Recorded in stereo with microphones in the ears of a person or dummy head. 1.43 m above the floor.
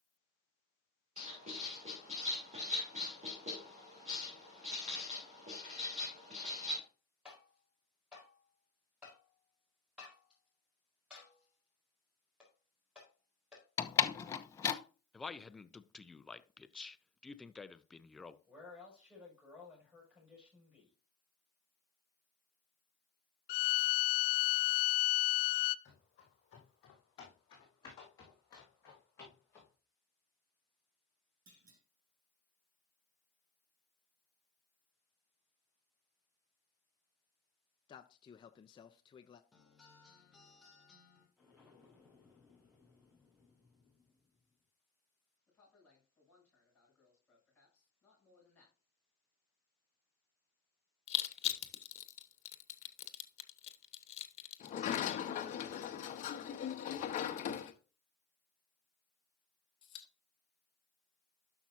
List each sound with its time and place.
1.2 s writing: 35° right (ahead or behind), 3 m
7.2 s tapping: 5° right (ahead or behind), 3.5 m
13.8 s a door slam: 20° left (ahead or behind), 0.8 m
15.1 s a man speaking: 5° left (ahead or behind), 0.5 m
18.5 s a man speaking: centre (ahead or behind), 6 m
23.5 s a violin: 50° left (ahead or behind), 0.5 m
25.9 s running footsteps: 50° left (ahead or behind), 3.5 m; by 29.7 s 15° left (ahead or behind), 5 m
31.5 s a clunk: 75° right (ahead or behind), 1.8 m
37.9 s a man speaking: 25° left (ahead or behind), 0.6 m
39.5 s a guitar: centre (ahead or behind), 2.5 m
41.4 s an explosion: 5° right (ahead or behind), 4.5 m
45.5 s a man speaking: 10° left (ahead or behind), 7 m
51.1 s crushing: 35° left (ahead or behind), 1.2 m
54.6 s a sliding door: 40° left (ahead or behind), 1.0 m
59.8 s a pop: 30° left (ahead or behind), 1.1 m